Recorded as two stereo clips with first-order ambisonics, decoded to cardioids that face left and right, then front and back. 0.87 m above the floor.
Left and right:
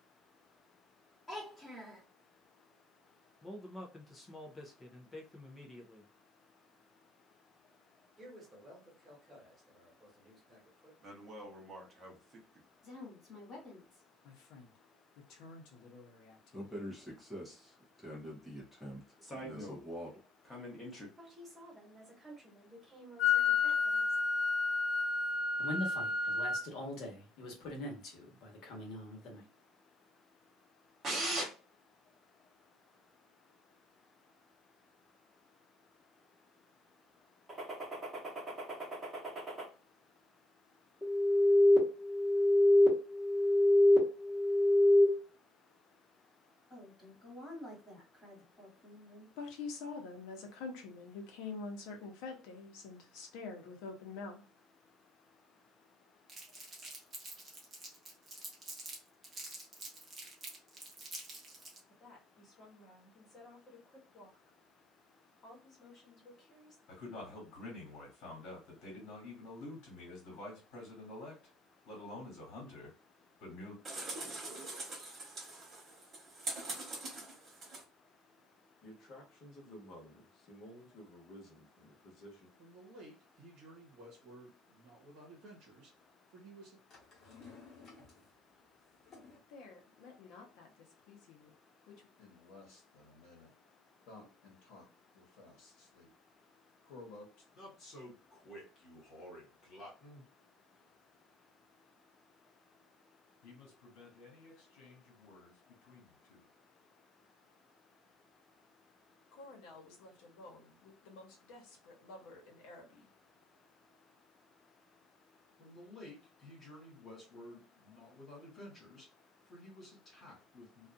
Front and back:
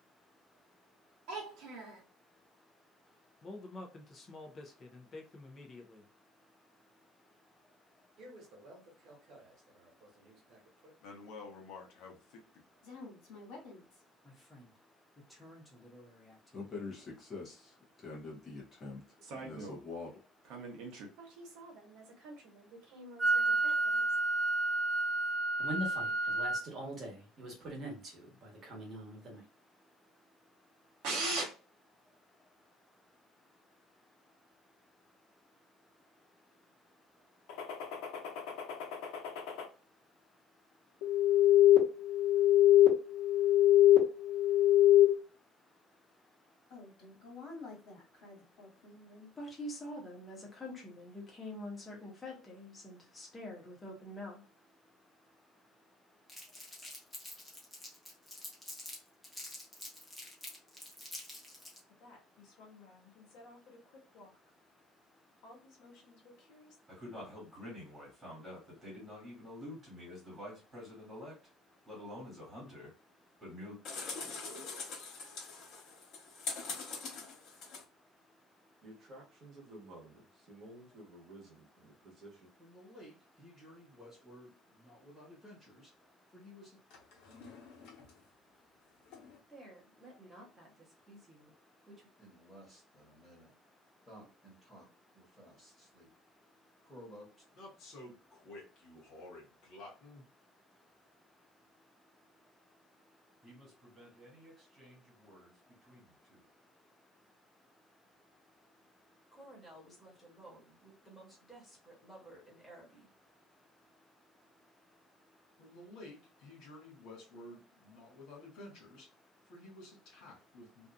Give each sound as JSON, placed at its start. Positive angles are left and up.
{"t": 1.3, "sound": "a child speaking", "azimuth_deg": 170, "distance_m": 0.9}
{"t": 3.4, "sound": "a man speaking", "azimuth_deg": 30, "distance_m": 0.5}
{"t": 8.2, "sound": "a man speaking", "azimuth_deg": -165, "distance_m": 1.3}
{"t": 11.0, "sound": "a man speaking", "azimuth_deg": -25, "distance_m": 0.8}
{"t": 12.8, "sound": "a woman speaking", "azimuth_deg": 25, "distance_m": 1.5}
{"t": 14.2, "sound": "a man speaking", "azimuth_deg": 85, "distance_m": 0.9}
{"t": 16.5, "sound": "a man speaking", "azimuth_deg": -5, "distance_m": 0.8}
{"t": 19.2, "sound": "a man speaking", "azimuth_deg": 165, "distance_m": 0.8}
{"t": 21.2, "sound": "a woman speaking", "azimuth_deg": -165, "distance_m": 1.1}
{"t": 23.2, "sound": "a flute", "azimuth_deg": 135, "distance_m": 1.3}
{"t": 25.6, "sound": "a man speaking", "azimuth_deg": 120, "distance_m": 1.1}
{"t": 31.0, "sound": "a drill", "azimuth_deg": -155, "distance_m": 1.2}
{"t": 37.5, "sound": "a gunshot", "azimuth_deg": -20, "distance_m": 0.8}
{"t": 41.0, "sound": "an alarm", "azimuth_deg": 10, "distance_m": 1.0}
{"t": 46.7, "sound": "a woman speaking", "azimuth_deg": 15, "distance_m": 1.6}
{"t": 49.4, "sound": "a woman speaking", "azimuth_deg": 75, "distance_m": 0.8}
{"t": 56.3, "sound": "crumpling", "azimuth_deg": -75, "distance_m": 0.7}
{"t": 61.9, "sound": "a woman speaking", "azimuth_deg": 30, "distance_m": 1.3}
{"t": 66.9, "sound": "a man speaking", "azimuth_deg": 110, "distance_m": 1.6}
{"t": 73.8, "sound": "a bird", "azimuth_deg": -35, "distance_m": 1.0}
{"t": 78.8, "sound": "a man speaking", "azimuth_deg": 130, "distance_m": 1.1}
{"t": 82.6, "sound": "a man speaking", "azimuth_deg": -90, "distance_m": 1.0}
{"t": 86.9, "sound": "a drawer", "azimuth_deg": 30, "distance_m": 1.0}
{"t": 89.5, "sound": "a woman speaking", "azimuth_deg": 100, "distance_m": 0.9}
{"t": 92.2, "sound": "a man speaking", "azimuth_deg": 80, "distance_m": 1.1}
{"t": 97.5, "sound": "a man speaking", "azimuth_deg": 40, "distance_m": 1.1}
{"t": 103.4, "sound": "a man speaking", "azimuth_deg": 110, "distance_m": 1.5}
{"t": 109.3, "sound": "a woman speaking", "azimuth_deg": 90, "distance_m": 1.1}
{"t": 115.6, "sound": "a man speaking", "azimuth_deg": 25, "distance_m": 1.5}